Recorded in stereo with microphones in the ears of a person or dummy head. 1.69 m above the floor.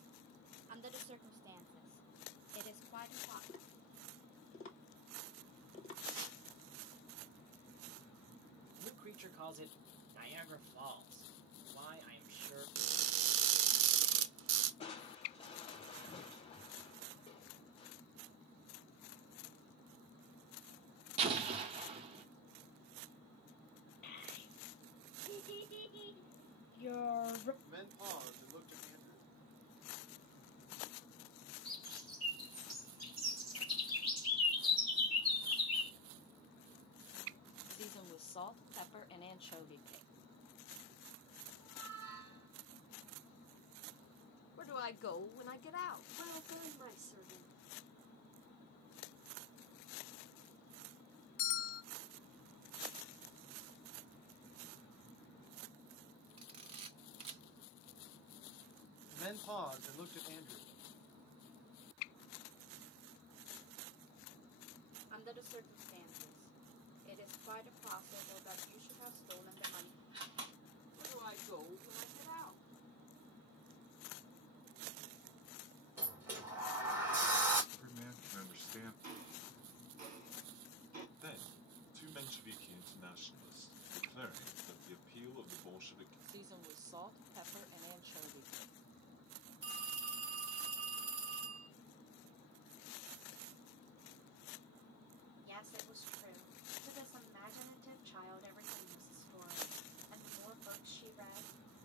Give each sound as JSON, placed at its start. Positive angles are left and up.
{"t": 0.7, "sound": "a woman speaking", "side_deg": -50, "distance_m": 0.8}
{"t": 3.5, "sound": "tapping", "side_deg": 45, "distance_m": 1.2}
{"t": 6.1, "sound": "a whoosh", "side_deg": -40, "distance_m": 2.5}
{"t": 8.8, "sound": "a man speaking", "side_deg": -45, "distance_m": 1.4}
{"t": 12.8, "sound": "crushing", "side_deg": -80, "distance_m": 0.7}
{"t": 14.8, "sound": "crushing", "side_deg": 35, "distance_m": 0.6}
{"t": 21.2, "sound": "an explosion", "side_deg": -40, "distance_m": 0.7}
{"t": 24.0, "sound": "a child speaking", "side_deg": 50, "distance_m": 1.3}
{"t": 27.6, "sound": "a man speaking", "side_deg": -15, "distance_m": 3.0}
{"t": 31.6, "sound": "a bird", "side_deg": -25, "distance_m": 3.5}
{"t": 37.7, "sound": "a woman speaking", "side_deg": 35, "distance_m": 0.8}
{"t": 41.6, "sound": "a squeak", "side_deg": -15, "distance_m": 4.0}
{"t": 44.6, "sound": "a woman speaking", "side_deg": 70, "distance_m": 0.7}
{"t": 46.2, "sound": "a woman speaking", "side_deg": -25, "distance_m": 2.5}
{"t": 51.4, "sound": "a bell", "side_deg": 55, "distance_m": 0.6}
{"t": 56.4, "sound": "a camera shutter", "side_deg": -35, "distance_m": 0.6}
{"t": 59.1, "sound": "a man speaking", "side_deg": 10, "distance_m": 1.4}
{"t": 65.1, "sound": "a woman speaking", "side_deg": -35, "distance_m": 3.5}
{"t": 68.9, "sound": "keys jangling", "side_deg": -25, "distance_m": 1.0}
{"t": 71.0, "sound": "a woman speaking", "side_deg": -25, "distance_m": 2.5}
{"t": 76.0, "sound": "a sliding door", "side_deg": -10, "distance_m": 0.9}
{"t": 77.7, "sound": "a man speaking", "side_deg": 5, "distance_m": 1.6}
{"t": 79.0, "sound": "ticking", "side_deg": -40, "distance_m": 2.5}
{"t": 81.2, "sound": "a man speaking", "side_deg": -10, "distance_m": 2.5}
{"t": 86.2, "sound": "a woman speaking", "side_deg": -25, "distance_m": 0.7}
{"t": 89.6, "sound": "a phone ringing", "side_deg": -20, "distance_m": 3.0}
{"t": 95.4, "sound": "a woman speaking", "side_deg": -15, "distance_m": 2.5}